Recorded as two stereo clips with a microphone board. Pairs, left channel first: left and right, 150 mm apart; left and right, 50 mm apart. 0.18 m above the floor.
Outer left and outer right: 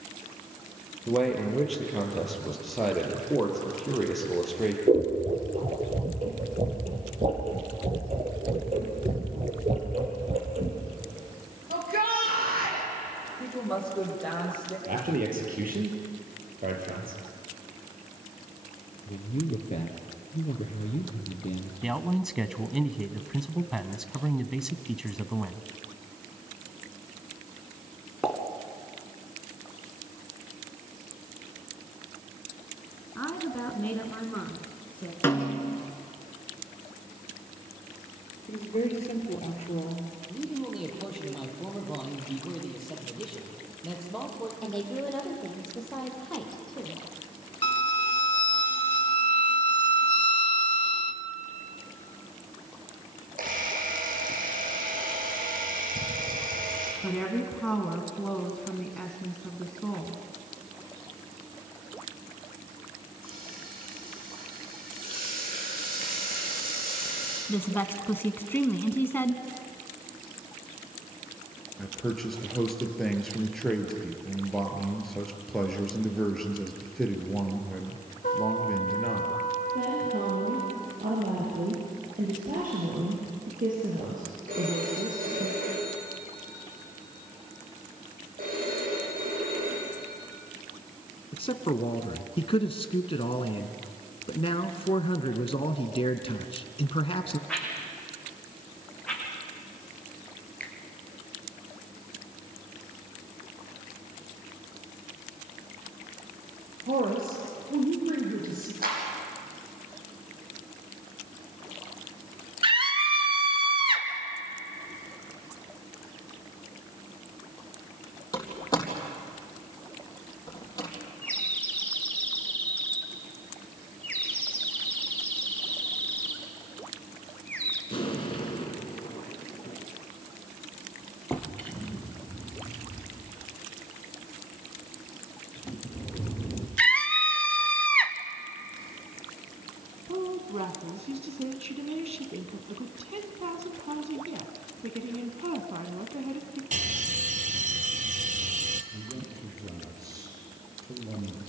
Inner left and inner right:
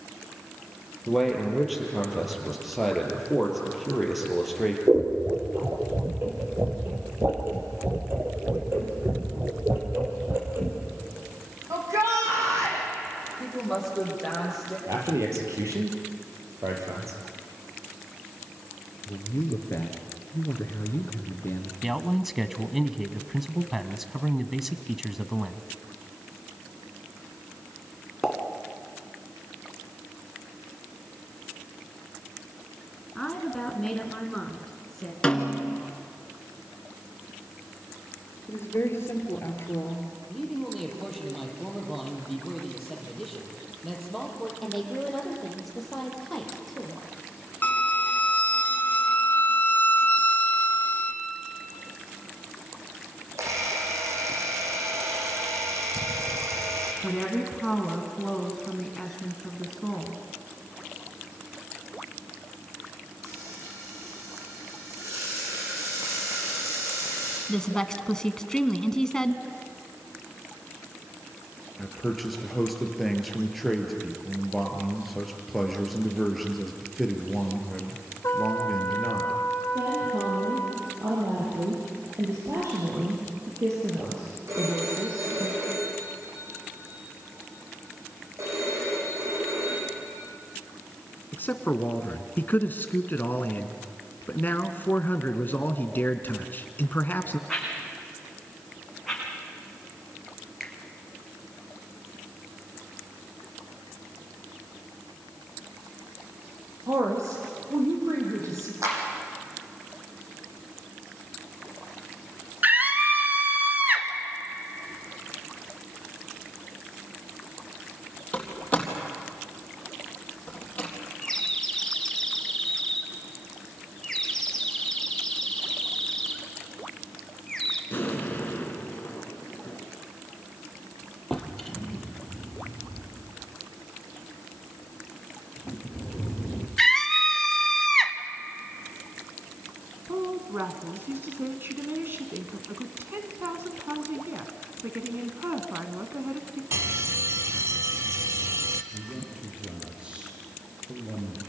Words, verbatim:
The way in which the contest was decided affords a curious illustration. People must go downstairs. After the execution? Sorry, Francis. When you look back, you wonder how you can begin. The outline sketch will indicate the principal patterns covering the basic features of the lamp. I've about made up my mind, said he. It's very simple after all. Leaving only a portion of my former volume to be worthy of second edition, that small portion... And they grew in other things besides height, too. But every power flows from the essence of the soul. This vexed Pussy extremely, and he said, I purchased a host of things from the tradespeople and bought me such pleasures and diversions as befitted one who had long been denied. Then calmly, automatically, and dispassionately, he kissed the host, the waitress, Except for Waldron, he could have scooped it all in. But now, four hundred was all he dared touch, and perhaps... Horace, will you bring her to see... Raffles used to say that she delayed shipping for a good ten thousand pounds a year, forgetting in horrifying work ahead of people.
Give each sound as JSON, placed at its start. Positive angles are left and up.
{"t": 1.1, "sound": "a man speaking", "side_deg": 0, "distance_m": 4.5}
{"t": 4.9, "sound": "scissors", "side_deg": -45, "distance_m": 3.5}
{"t": 11.7, "sound": "a shout", "side_deg": -80, "distance_m": 7.0}
{"t": 13.4, "sound": "a woman speaking", "side_deg": 5, "distance_m": 7.5}
{"t": 14.9, "sound": "a man speaking", "side_deg": -75, "distance_m": 4.5}
{"t": 19.1, "sound": "a man speaking", "side_deg": 50, "distance_m": 2.5}
{"t": 21.8, "sound": "a man speaking", "side_deg": -5, "distance_m": 1.1}
{"t": 28.2, "sound": "a pop", "side_deg": -5, "distance_m": 2.0}
{"t": 33.1, "sound": "a woman speaking", "side_deg": 10, "distance_m": 2.0}
{"t": 35.2, "sound": "a snare drum", "side_deg": 15, "distance_m": 2.5}
{"t": 38.5, "sound": "a woman speaking", "side_deg": 50, "distance_m": 3.5}
{"t": 40.3, "sound": "a man speaking", "side_deg": -5, "distance_m": 5.5}
{"t": 44.6, "sound": "a woman speaking", "side_deg": 5, "distance_m": 5.5}
{"t": 47.6, "sound": "a violin", "side_deg": 40, "distance_m": 1.0}
{"t": 53.4, "sound": "a camera shutter", "side_deg": -65, "distance_m": 4.0}
{"t": 57.0, "sound": "a woman speaking", "side_deg": 5, "distance_m": 2.0}
{"t": 63.2, "sound": "frying", "side_deg": -80, "distance_m": 8.0}
{"t": 67.5, "sound": "a woman speaking", "side_deg": 15, "distance_m": 1.4}
{"t": 71.8, "sound": "a man speaking", "side_deg": 0, "distance_m": 3.5}
{"t": 78.2, "sound": "a trumpet", "side_deg": 65, "distance_m": 4.0}
{"t": 79.8, "sound": "a woman speaking", "side_deg": -65, "distance_m": 5.5}
{"t": 84.5, "sound": "a phone ringing", "side_deg": -70, "distance_m": 8.0}
{"t": 91.3, "sound": "a man speaking", "side_deg": 40, "distance_m": 1.5}
{"t": 97.5, "sound": "a whoosh", "side_deg": 5, "distance_m": 8.5}
{"t": 100.6, "sound": "a finger snap", "side_deg": 10, "distance_m": 3.0}
{"t": 106.9, "sound": "a woman speaking", "side_deg": -70, "distance_m": 5.5}
{"t": 108.8, "sound": "a clap", "side_deg": -75, "distance_m": 7.0}
{"t": 112.6, "sound": "a scream", "side_deg": -35, "distance_m": 1.7}
{"t": 118.3, "sound": "a door slam", "side_deg": 25, "distance_m": 4.0}
{"t": 121.2, "sound": "a bird", "side_deg": 10, "distance_m": 2.5}
{"t": 127.9, "sound": "an explosion", "side_deg": 35, "distance_m": 2.5}
{"t": 131.3, "sound": "a drawer", "side_deg": 10, "distance_m": 2.5}
{"t": 136.8, "sound": "a scream", "side_deg": 10, "distance_m": 1.0}
{"t": 140.1, "sound": "a woman speaking", "side_deg": -45, "distance_m": 1.7}
{"t": 146.7, "sound": "a bell", "side_deg": -60, "distance_m": 1.0}
{"t": 148.9, "sound": "a man speaking", "side_deg": -25, "distance_m": 4.0}